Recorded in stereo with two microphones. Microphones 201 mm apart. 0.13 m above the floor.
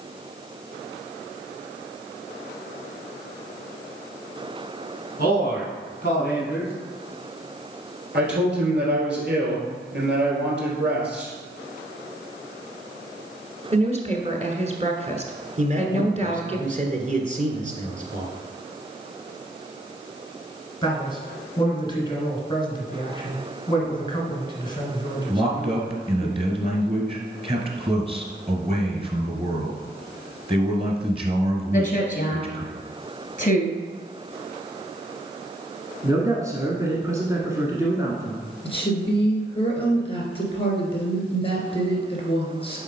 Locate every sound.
5.2 s a man speaking: 45° left (ahead or behind), 3 m
8.1 s a man speaking: 55° right (ahead or behind), 2.5 m
13.7 s a woman speaking: 30° right (ahead or behind), 1.3 m
15.6 s a man speaking: 40° right (ahead or behind), 1.4 m
20.8 s a man speaking: 25° left (ahead or behind), 1.8 m
25.3 s a man speaking: 25° right (ahead or behind), 1.5 m
31.7 s a woman speaking: 40° left (ahead or behind), 1.7 m
36.0 s a man speaking: 15° right (ahead or behind), 1.1 m
38.6 s a woman speaking: 25° left (ahead or behind), 2 m